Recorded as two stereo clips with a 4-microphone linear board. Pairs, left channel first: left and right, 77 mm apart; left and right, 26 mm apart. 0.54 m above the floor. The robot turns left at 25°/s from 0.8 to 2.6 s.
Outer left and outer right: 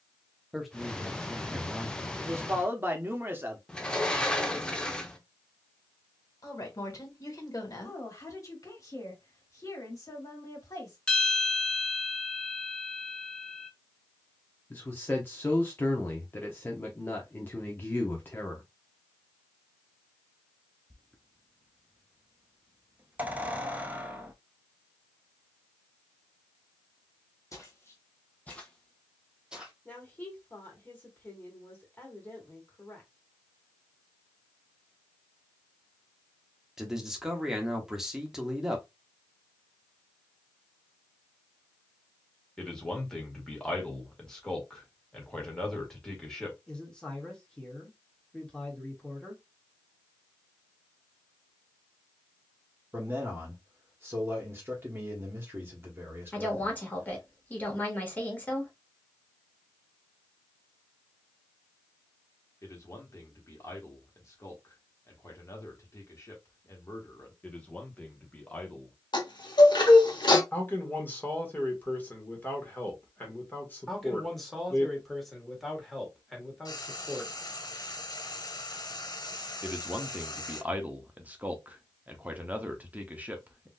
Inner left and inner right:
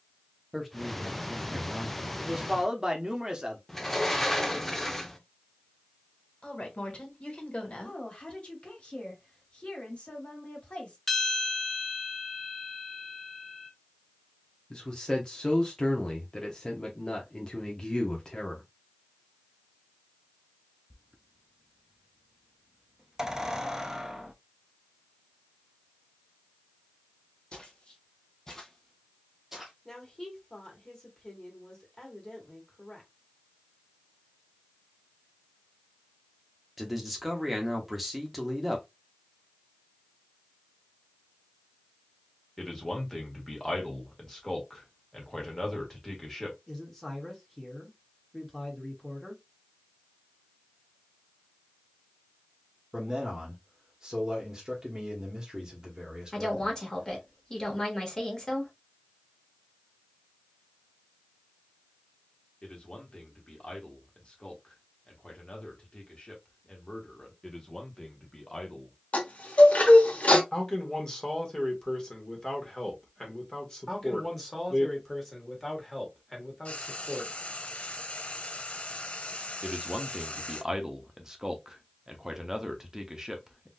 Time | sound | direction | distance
0.5 | a man speaking | centre (ahead or behind) | 0.7 m
2.2 | a man speaking | 35° right (ahead or behind) | 0.9 m
3.7 | a sliding door | 15° left (ahead or behind) | 0.6 m
6.4 | a woman speaking | 50° left (ahead or behind) | 1.6 m
7.8 | a woman speaking | 45° left (ahead or behind) | 1.7 m
11.1 | a bell | 10° left (ahead or behind) | 0.9 m
14.7 | a man speaking | 25° left (ahead or behind) | 0.7 m
20.9 | a squeak | 20° right (ahead or behind) | 0.7 m
27.5 | footsteps | 40° left (ahead or behind) | 1.3 m
29.9 | a woman speaking | 20° left (ahead or behind) | 2.0 m
36.8 | a man speaking | 5° right (ahead or behind) | 1.0 m
42.6 | a man speaking | 10° left (ahead or behind) | 1.6 m
46.7 | a man speaking | 15° left (ahead or behind) | 1.5 m
52.9 | a man speaking | 30° right (ahead or behind) | 1.2 m
56.3 | a woman speaking | 20° left (ahead or behind) | 1.6 m
62.6 | a man speaking | 40° left (ahead or behind) | 1.3 m
67.4 | a man speaking | 20° left (ahead or behind) | 0.9 m
69.1 | a chime | 70° left (ahead or behind) | 1.0 m
70.5 | a man speaking | 25° left (ahead or behind) | 1.5 m
73.9 | a man speaking | centre (ahead or behind) | 1.5 m
76.7 | frying | 60° left (ahead or behind) | 0.6 m
79.6 | a man speaking | 20° right (ahead or behind) | 0.7 m